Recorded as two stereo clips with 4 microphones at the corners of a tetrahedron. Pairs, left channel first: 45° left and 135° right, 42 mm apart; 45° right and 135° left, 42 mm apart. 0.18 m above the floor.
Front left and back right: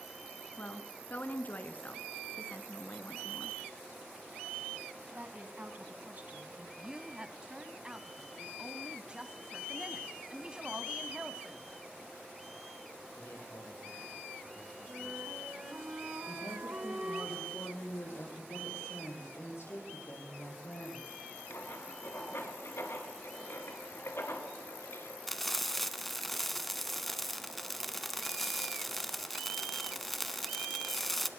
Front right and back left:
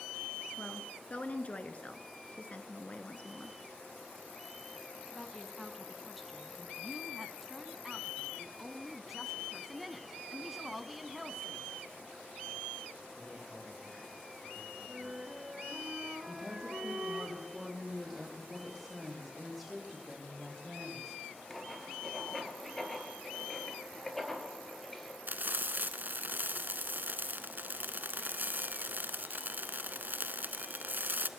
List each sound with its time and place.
0.6 s a woman speaking: 5° left, 1.9 m
5.1 s a woman speaking: 130° right, 2.0 m
6.8 s a woman speaking: 140° right, 1.1 m
13.2 s a man speaking: 30° left, 7.5 m
14.9 s a flute: 160° right, 3 m
16.3 s a woman speaking: 50° left, 7.5 m
21.5 s writing: 40° left, 2 m
25.3 s frying: 130° left, 0.8 m